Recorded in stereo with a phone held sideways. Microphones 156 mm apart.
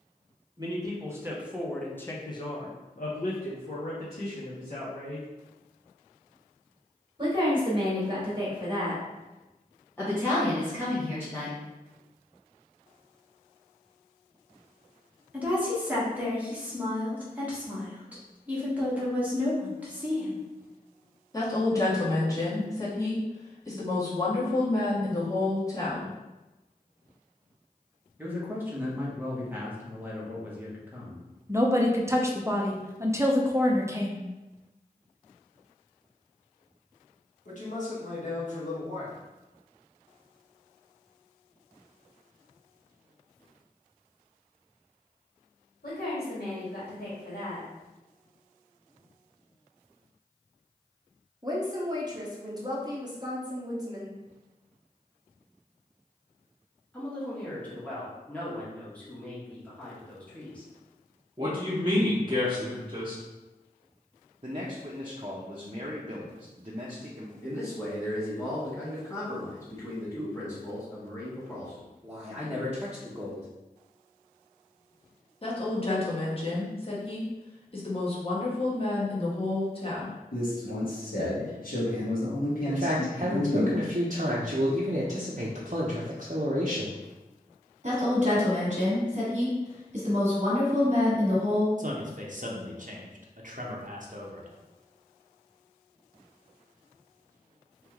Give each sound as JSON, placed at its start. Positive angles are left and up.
{"t": 0.6, "sound": "a man speaking", "side_deg": -25, "distance_m": 1.1}
{"t": 7.2, "sound": "a woman speaking", "side_deg": -30, "distance_m": 1.6}
{"t": 10.0, "sound": "a woman speaking", "side_deg": 15, "distance_m": 1.0}
{"t": 15.3, "sound": "a woman speaking", "side_deg": -10, "distance_m": 1.4}
{"t": 21.3, "sound": "a woman speaking", "side_deg": 20, "distance_m": 1.4}
{"t": 28.2, "sound": "a man speaking", "side_deg": -10, "distance_m": 1.1}
{"t": 31.5, "sound": "a woman speaking", "side_deg": -20, "distance_m": 0.6}
{"t": 37.5, "sound": "a man speaking", "side_deg": 55, "distance_m": 1.4}
{"t": 45.8, "sound": "a woman speaking", "side_deg": 80, "distance_m": 2.0}
{"t": 51.4, "sound": "a woman speaking", "side_deg": -25, "distance_m": 0.7}
{"t": 56.9, "sound": "a woman speaking", "side_deg": 10, "distance_m": 1.5}
{"t": 61.4, "sound": "a man speaking", "side_deg": -30, "distance_m": 0.9}
{"t": 64.4, "sound": "a man speaking", "side_deg": -35, "distance_m": 0.5}
{"t": 67.4, "sound": "a man speaking", "side_deg": 20, "distance_m": 1.2}
{"t": 72.0, "sound": "a man speaking", "side_deg": -10, "distance_m": 0.7}
{"t": 75.4, "sound": "a woman speaking", "side_deg": 35, "distance_m": 1.1}
{"t": 80.3, "sound": "a man speaking", "side_deg": 65, "distance_m": 1.4}
{"t": 82.7, "sound": "a man speaking", "side_deg": -50, "distance_m": 0.5}
{"t": 87.8, "sound": "a woman speaking", "side_deg": -45, "distance_m": 1.7}
{"t": 91.8, "sound": "a man speaking", "side_deg": -55, "distance_m": 0.7}